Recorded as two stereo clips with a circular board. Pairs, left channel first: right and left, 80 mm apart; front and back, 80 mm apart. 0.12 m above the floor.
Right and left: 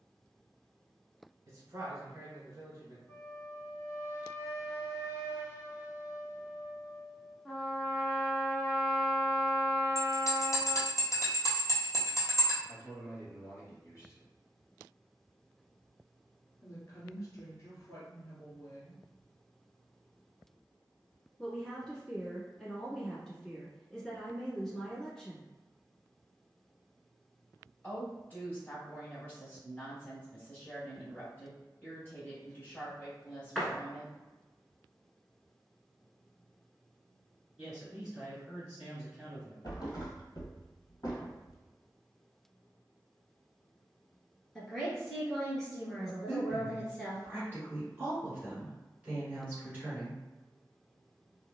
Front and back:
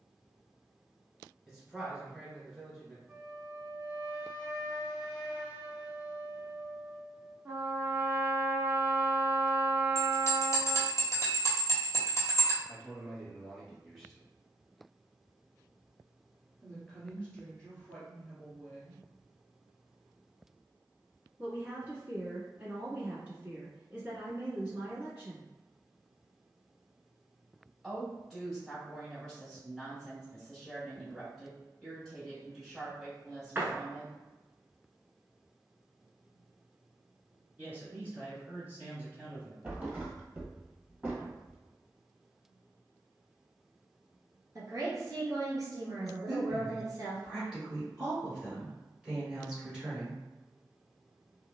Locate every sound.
1.5 s a man speaking: 90° left, 1.3 m
3.1 s a flute: 120° right, 1.2 m
7.5 s a trumpet: 170° right, 0.9 m
9.9 s a bell: 45° right, 0.8 m
12.7 s a man speaking: 90° right, 1.3 m
16.6 s a woman speaking: 75° right, 1.3 m
21.4 s a woman speaking: 160° right, 1.1 m
27.8 s a woman speaking: 85° right, 1.6 m
33.5 s a door slam: straight behind, 0.8 m
37.6 s a man speaking: 150° left, 1.7 m
39.6 s a thud: 110° right, 1.3 m
44.5 s a woman speaking: 175° right, 1.5 m
46.3 s a woman speaking: 115° left, 1.7 m